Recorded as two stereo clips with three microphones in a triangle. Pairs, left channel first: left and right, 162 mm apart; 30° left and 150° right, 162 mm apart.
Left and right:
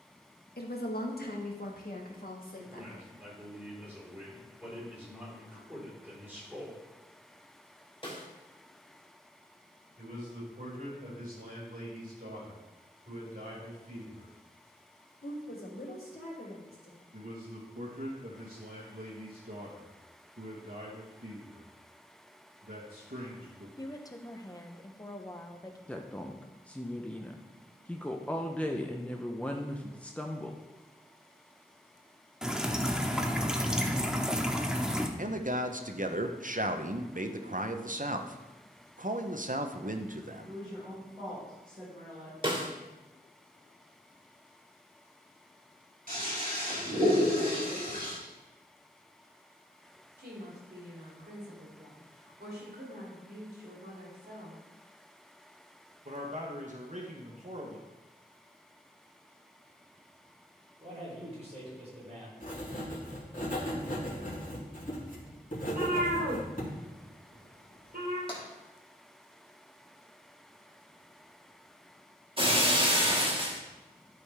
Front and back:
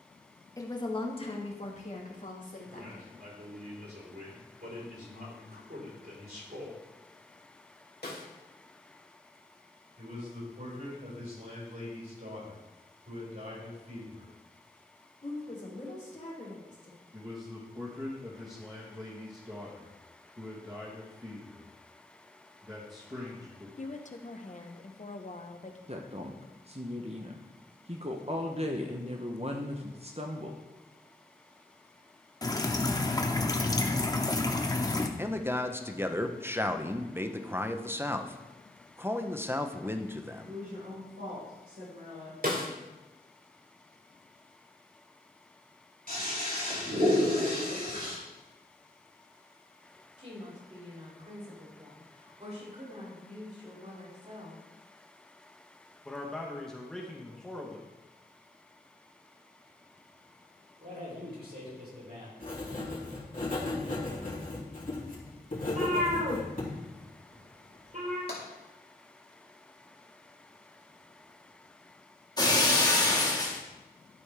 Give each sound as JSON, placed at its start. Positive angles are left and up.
{"t": 0.6, "sound": "a woman speaking", "azimuth_deg": 100, "distance_m": 1.1}
{"t": 2.6, "sound": "a man speaking", "azimuth_deg": -170, "distance_m": 4.0}
{"t": 8.0, "sound": "a snare drum", "azimuth_deg": 35, "distance_m": 1.6}
{"t": 10.0, "sound": "a man speaking", "azimuth_deg": -120, "distance_m": 4.5}
{"t": 15.2, "sound": "a woman speaking", "azimuth_deg": 70, "distance_m": 3.0}
{"t": 17.1, "sound": "a man speaking", "azimuth_deg": -85, "distance_m": 1.3}
{"t": 23.8, "sound": "a woman speaking", "azimuth_deg": 30, "distance_m": 0.7}
{"t": 25.9, "sound": "a woman speaking", "azimuth_deg": 170, "distance_m": 0.6}
{"t": 32.4, "sound": "dripping", "azimuth_deg": -10, "distance_m": 0.7}
{"t": 35.2, "sound": "a man speaking", "azimuth_deg": -75, "distance_m": 0.6}
{"t": 40.5, "sound": "a woman speaking", "azimuth_deg": -150, "distance_m": 4.0}
{"t": 42.4, "sound": "a snare drum", "azimuth_deg": -145, "distance_m": 1.3}
{"t": 46.1, "sound": "a toilet flushing", "azimuth_deg": -120, "distance_m": 4.0}
{"t": 50.2, "sound": "a woman speaking", "azimuth_deg": -105, "distance_m": 2.5}
{"t": 56.0, "sound": "a man speaking", "azimuth_deg": -55, "distance_m": 1.1}
{"t": 60.8, "sound": "a man speaking", "azimuth_deg": -140, "distance_m": 4.5}
{"t": 62.4, "sound": "writing", "azimuth_deg": 60, "distance_m": 2.5}
{"t": 65.6, "sound": "a cat meowing", "azimuth_deg": -115, "distance_m": 3.5}
{"t": 68.3, "sound": "tapping", "azimuth_deg": 35, "distance_m": 2.0}
{"t": 72.4, "sound": "breaking glass", "azimuth_deg": -35, "distance_m": 1.3}